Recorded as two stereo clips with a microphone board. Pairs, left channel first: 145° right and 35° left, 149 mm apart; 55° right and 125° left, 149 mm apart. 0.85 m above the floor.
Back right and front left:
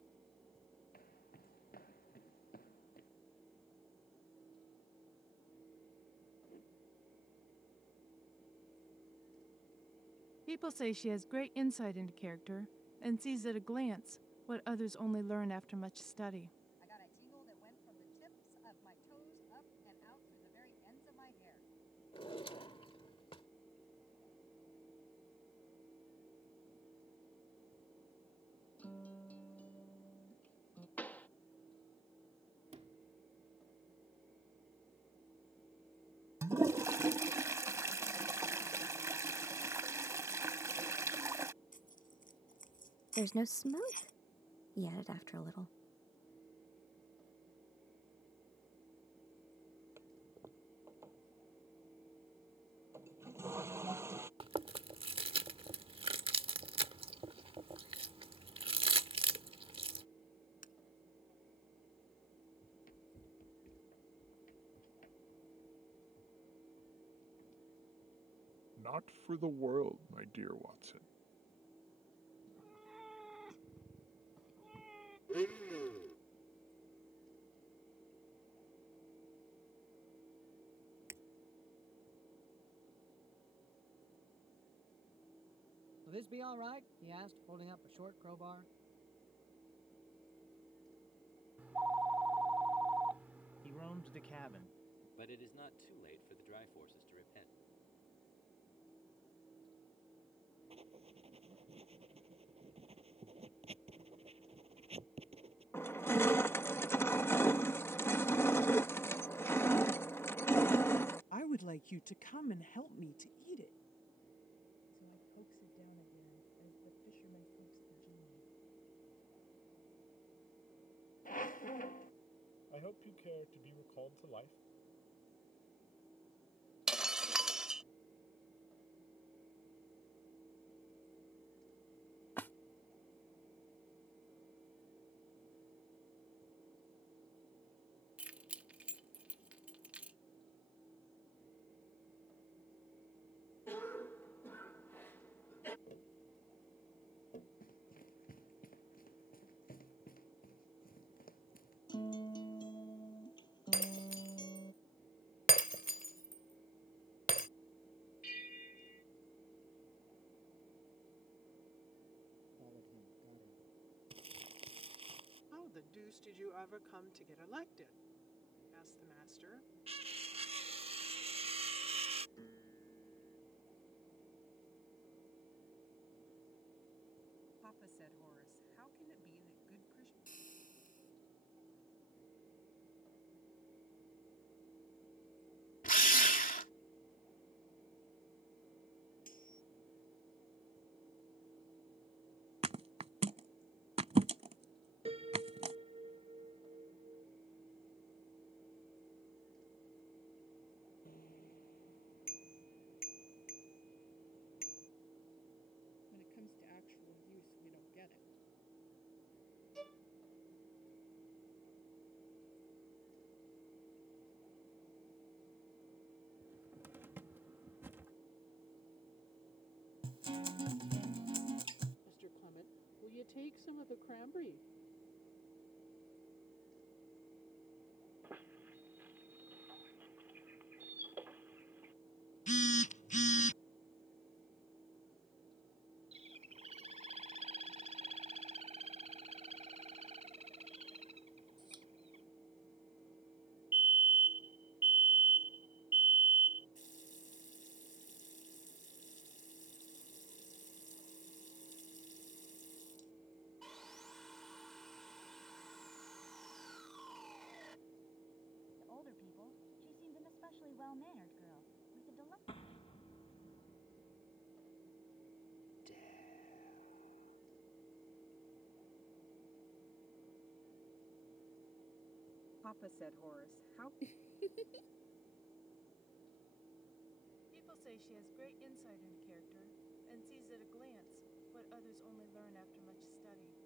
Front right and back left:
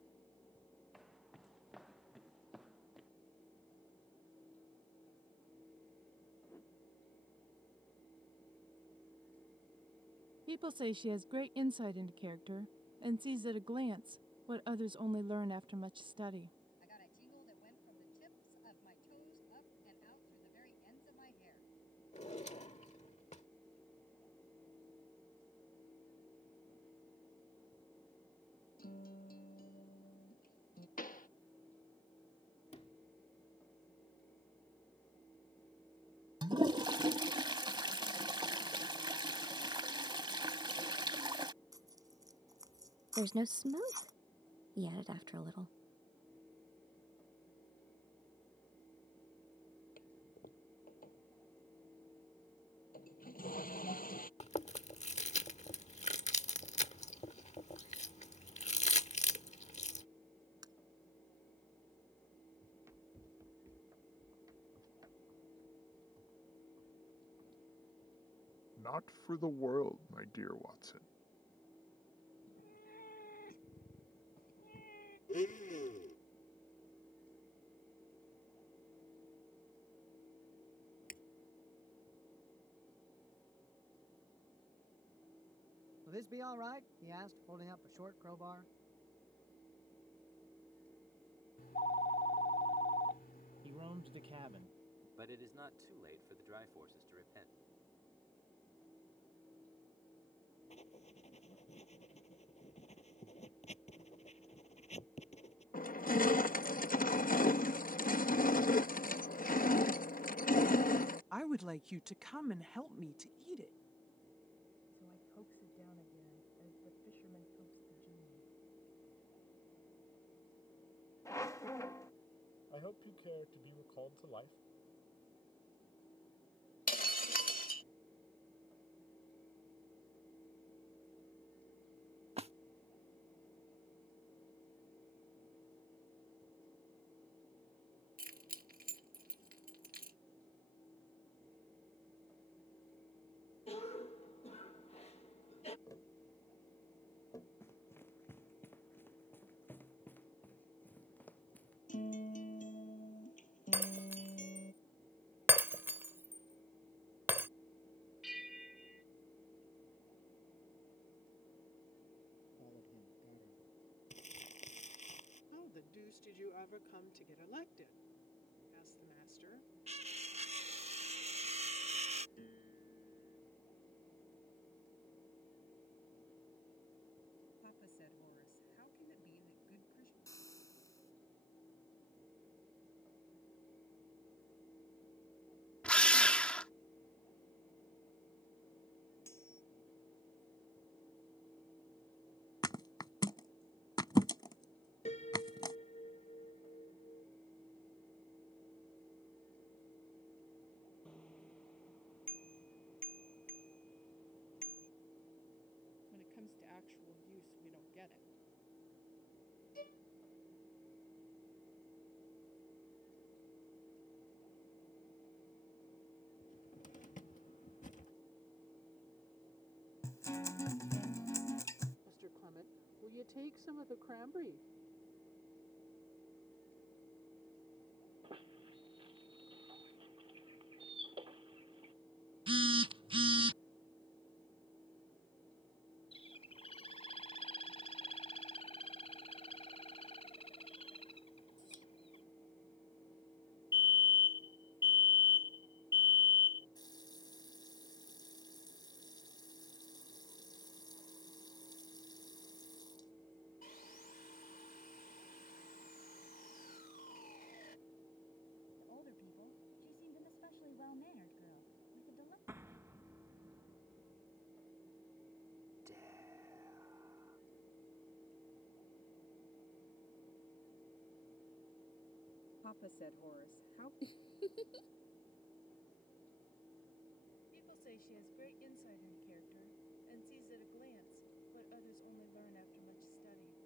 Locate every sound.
0.9 s footsteps: 145° right
6.5 s a whoosh: 130° right
10.5 s a woman speaking: 130° left
16.8 s a woman speaking: 75° right
22.1 s a drawer: 95° right
28.8 s a guitar: 65° right
31.0 s a pop: 70° right
32.7 s a sliding door: 10° right
36.4 s a toilet flushing: 90° left
41.7 s tearing paper: 170° right
43.2 s a woman speaking: 165° left
50.0 s a toilet flushing: 40° right
54.4 s chewing: 15° right
60.6 s breaking glass: 170° right
62.6 s running footsteps: 160° right; by 68.2 s straight behind
68.8 s a man speaking: 5° left
72.4 s a cat meowing: 55° right
75.3 s a blender: 65° right
81.1 s breaking glass: 40° right
86.1 s a man speaking: 65° left
91.6 s a phone ringing: 45° right
93.6 s a man speaking: 135° left
95.2 s a man speaking: 170° right
100.7 s writing: 15° right
105.7 s crushing: 75° right
111.3 s a woman speaking: 150° right
114.9 s a woman speaking: 135° right
121.2 s a squeak: 125° right
122.7 s a man speaking: 110° right
126.9 s breaking glass: 50° right
132.4 s a splash: 140° left
138.2 s keys jangling: 115° left
143.7 s a cough: 75° right
145.9 s tapping: 120° right
147.6 s running footsteps: 130° right; by 151.8 s 135° right
151.9 s a guitar: 85° right
153.7 s breaking glass: 160° right
158.2 s a bell: 145° right
162.6 s a man speaking: 20° right
164.1 s crumpling: 15° right
165.5 s a woman speaking: 55° right
169.9 s cutlery clinking: 80° left
172.4 s a piano: 80° right
177.6 s a woman speaking: 55° right
180.3 s frying: 125° right
185.8 s a drill: 135° right
189.3 s cutlery clinking: 130° right
192.6 s a thud: straight ahead
195.1 s a piano: 15° right
201.1 s a bicycle bell: 140° right
206.1 s a woman speaking: 145° right
209.8 s a violin: 60° right
216.4 s a cupboard door: 40° right
220.0 s a guitar: 5° left
222.1 s a woman speaking: 170° right
228.2 s a squeak: 100° left
232.5 s a phone buzzing: straight behind
236.1 s a bird: 10° right
241.6 s a pop: 25° right
243.7 s a fire alarm: 30° right
246.8 s a running tap: 120° right
253.6 s sawing: 60° right
258.8 s a woman speaking: 65° right
262.5 s an explosion: 170° right
265.9 s whispering: 165° right
272.6 s a woman speaking: 65° right
274.0 s a giggle: 110° right
277.5 s a woman speaking: 60° right